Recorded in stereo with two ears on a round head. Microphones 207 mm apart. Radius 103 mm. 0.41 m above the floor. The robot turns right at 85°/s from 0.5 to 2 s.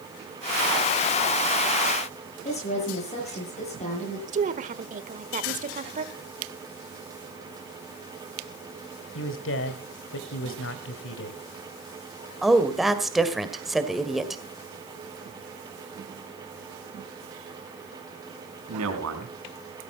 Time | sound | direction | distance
2.4 | a woman speaking | 30° left (ahead or behind) | 9.5 m
4.3 | a woman speaking | 35° right (ahead or behind) | 1.3 m
9.2 | a man speaking | 55° left (ahead or behind) | 1.7 m
12.4 | a woman speaking | centre (ahead or behind) | 1.9 m
18.7 | a man speaking | 70° right (ahead or behind) | 4.5 m